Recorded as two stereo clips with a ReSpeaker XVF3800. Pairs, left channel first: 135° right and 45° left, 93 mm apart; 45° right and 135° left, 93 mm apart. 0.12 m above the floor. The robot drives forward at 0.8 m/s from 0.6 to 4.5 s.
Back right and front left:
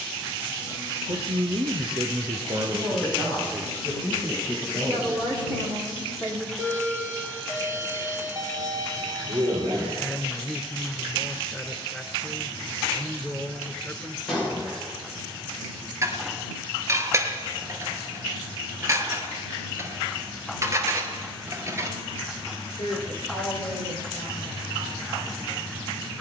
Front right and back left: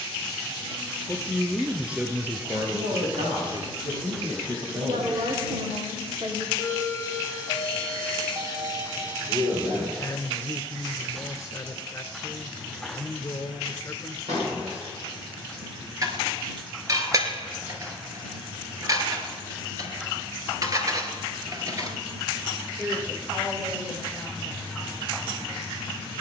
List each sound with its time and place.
1.1 s a man speaking: 40° left, 2.5 m; by 3.7 s 110° left, 1.8 m
2.7 s a man speaking: 130° left, 8 m; by 5.4 s 140° left, 9 m
4.7 s a woman speaking: 115° left, 5.5 m
6.6 s a doorbell: 85° left, 4 m
9.9 s a woman speaking: 60° right, 1.2 m
14.3 s breaking glass: 135° left, 8 m
16.0 s dishes clattering: 95° left, 1.6 m
22.8 s a woman speaking: 160° right, 7.5 m